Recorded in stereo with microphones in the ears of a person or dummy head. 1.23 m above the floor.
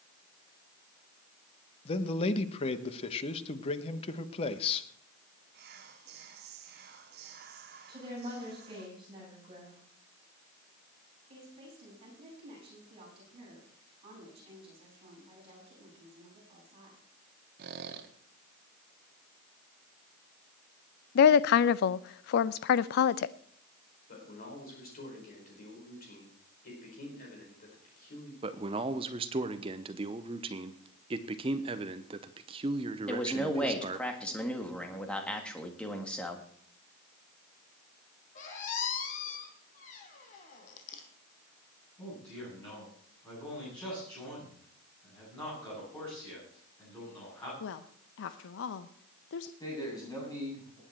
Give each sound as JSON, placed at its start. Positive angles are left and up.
{"t": 1.9, "sound": "a man speaking", "side_deg": 35, "distance_m": 1.2}
{"t": 5.5, "sound": "whispering", "side_deg": -45, "distance_m": 0.9}
{"t": 7.9, "sound": "a woman speaking", "side_deg": -25, "distance_m": 9.5}
{"t": 11.3, "sound": "a woman speaking", "side_deg": -30, "distance_m": 7.5}
{"t": 17.6, "sound": "a squeak", "side_deg": -60, "distance_m": 1.2}
{"t": 21.1, "sound": "a woman speaking", "side_deg": 65, "distance_m": 0.5}
{"t": 24.1, "sound": "a man speaking", "side_deg": 50, "distance_m": 5.0}
{"t": 28.4, "sound": "a man speaking", "side_deg": -25, "distance_m": 0.8}
{"t": 33.1, "sound": "a man speaking", "side_deg": 5, "distance_m": 1.7}
{"t": 38.4, "sound": "a squeak", "side_deg": 50, "distance_m": 2.5}
{"t": 42.0, "sound": "a man speaking", "side_deg": 5, "distance_m": 9.0}
{"t": 47.6, "sound": "a woman speaking", "side_deg": 80, "distance_m": 0.7}
{"t": 49.6, "sound": "a man speaking", "side_deg": 20, "distance_m": 7.5}